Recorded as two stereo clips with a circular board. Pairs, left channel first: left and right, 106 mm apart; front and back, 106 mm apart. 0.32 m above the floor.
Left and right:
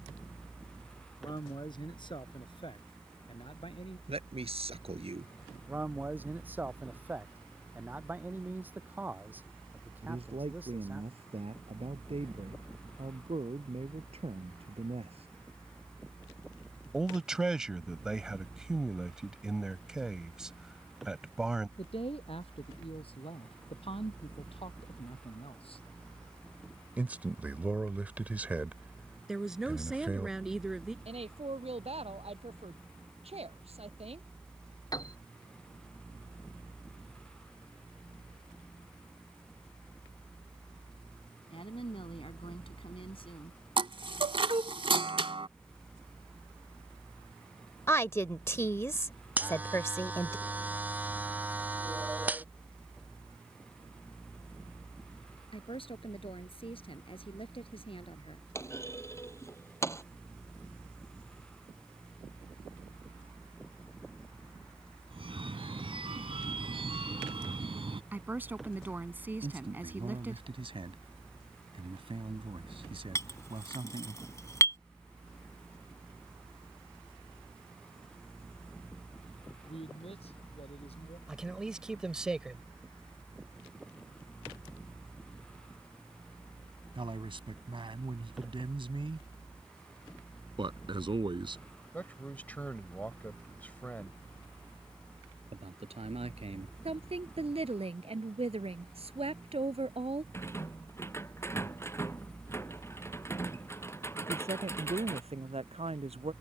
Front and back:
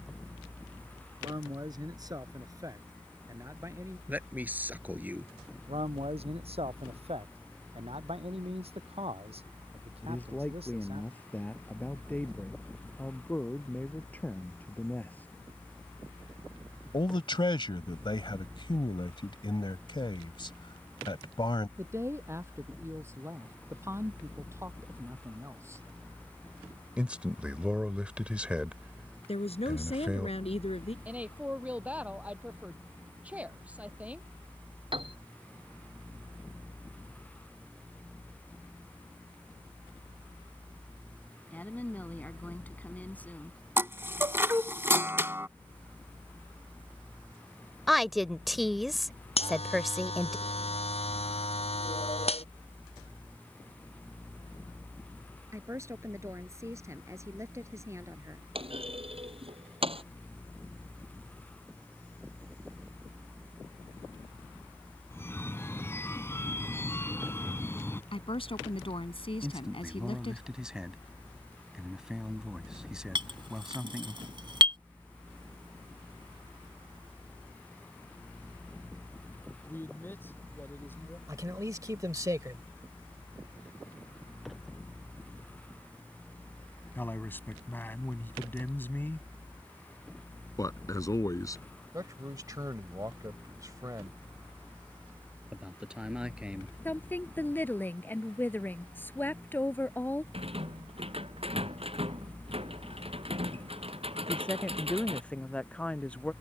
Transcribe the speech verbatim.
Rum was in itself an effect, and not by any... Let me suckle you. Rum was in itself an effect, and not by any means the cause of the captain's listless... It is likely enough that, about daybreak, our bird may return to the nest. All the treasure that they had accumulated in their caves at Barn... The day after the eels left, the pond people talked of nothing else. Instantly, Laura lifted his head. There was no sand fail... around either of the... In a four-wheel battle, I prefer chairs, I think. Adam and Millie are going to come in soon. I didn't tease, said Percy. And I burst open the door and seized him as he lifted his hand on her. I burst open the door and seized Instantly, him as he Laura lifted... lifted his head, and in a failing voice, he said, well, something... We admit that it is more... I can at least keep them sacred. Shall I respect man when he condemns me? But, as always... Doctor Bruce turned and walked up to his friend. About the time I came. Something belittling and withering swept over all. He said that doing a thing of that kind is worth...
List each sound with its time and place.
1.2 s a man speaking: 135° left; by 4.0 s 120° left
4.1 s a man speaking: 105° right
5.7 s a man speaking: 160° right
10.0 s a man speaking: 75° right
16.9 s a man speaking: 10° right
21.8 s a woman speaking: 115° left
27.0 s a man speaking: 125° right
29.3 s a woman speaking: 5° right
31.1 s a woman speaking: 105° right
34.9 s a piano: 145° left
41.5 s a woman speaking: 75° left
43.8 s a chime: 115° right
47.9 s a woman speaking: 90° left
49.4 s a buzzer: 15° right
55.5 s a woman speaking: 120° left
58.5 s a clunk: 155° left
65.1 s a phone ringing: 65° right
68.1 s a woman speaking: 20° right
69.4 s a man speaking: 100° right
73.2 s a clink: 150° left
79.7 s a man speaking: 70° left
81.3 s a man speaking: 165° right
87.0 s a man speaking: 70° right
90.6 s a man speaking: 55° right
91.9 s a man speaking: 155° left
95.5 s a man speaking: 100° right
96.8 s a woman speaking: 70° right
100.3 s a rattle: 155° left
104.2 s a woman speaking: 80° right